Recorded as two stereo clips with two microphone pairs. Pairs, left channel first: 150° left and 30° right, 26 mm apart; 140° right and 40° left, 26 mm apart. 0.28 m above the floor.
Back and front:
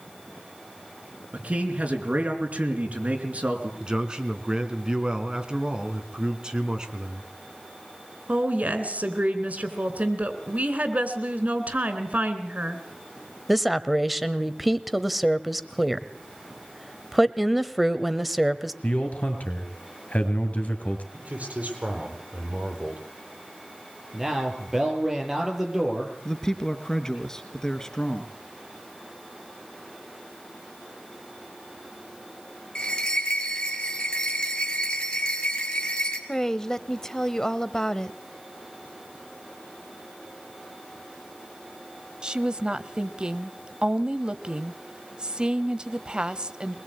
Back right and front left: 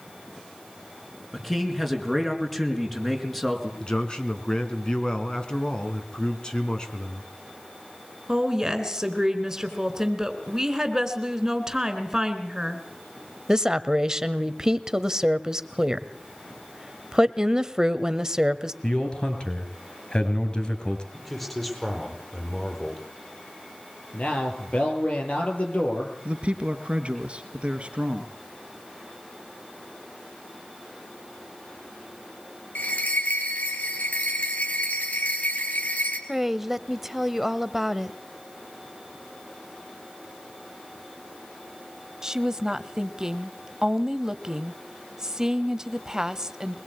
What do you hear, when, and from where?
1.3 s a man speaking: 60° right, 4.5 m
3.8 s a man speaking: 90° right, 3.5 m
8.3 s a woman speaking: 30° right, 3.5 m
13.5 s a woman speaking: 50° left, 1.1 m
18.8 s a man speaking: 160° left, 4.5 m
21.1 s a man speaking: 60° right, 9 m
24.1 s a man speaking: 110° right, 7 m
26.2 s a man speaking: 80° left, 3 m
32.8 s a bell: 155° right, 4 m
36.3 s a woman speaking: 105° left, 1.0 m
42.2 s a woman speaking: 15° right, 1.1 m